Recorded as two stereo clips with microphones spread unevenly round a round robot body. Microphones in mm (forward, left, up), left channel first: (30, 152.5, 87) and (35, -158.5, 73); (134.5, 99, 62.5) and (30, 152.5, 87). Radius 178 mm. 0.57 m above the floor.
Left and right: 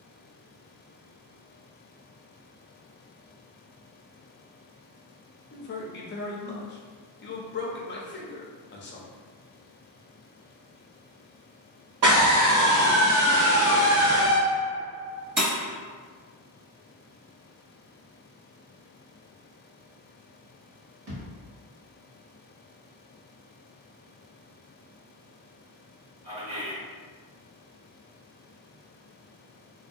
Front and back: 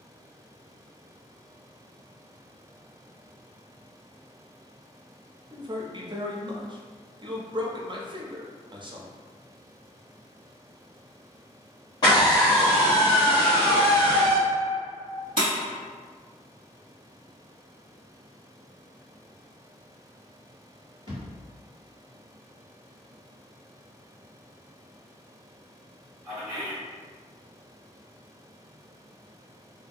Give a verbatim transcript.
You've hurt me very much. You have broken my finger, I sobbed.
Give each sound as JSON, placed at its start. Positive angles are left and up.
{"t": 5.5, "sound": "a man speaking", "azimuth_deg": 115, "distance_m": 0.7}
{"t": 12.0, "sound": "a scream", "azimuth_deg": -65, "distance_m": 1.4}
{"t": 15.4, "sound": "breaking glass", "azimuth_deg": -150, "distance_m": 1.2}
{"t": 21.1, "sound": "a thud", "azimuth_deg": -135, "distance_m": 1.5}
{"t": 26.2, "sound": "a man speaking", "azimuth_deg": -115, "distance_m": 1.3}